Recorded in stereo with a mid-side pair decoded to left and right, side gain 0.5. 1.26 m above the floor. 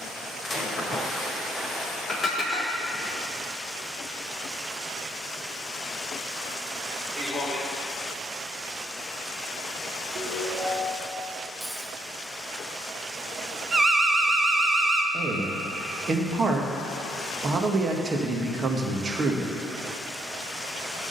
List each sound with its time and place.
0.4 s a splash: 20° left, 3 m
2.1 s dishes clattering: 15° left, 2.5 m
7.1 s a man speaking: 10° left, 3.5 m
10.1 s a ringtone: 15° right, 3.5 m
11.6 s keys jangling: 25° right, 2 m
13.7 s an alarm: 30° right, 1.0 m
15.1 s a man speaking: 40° right, 1.6 m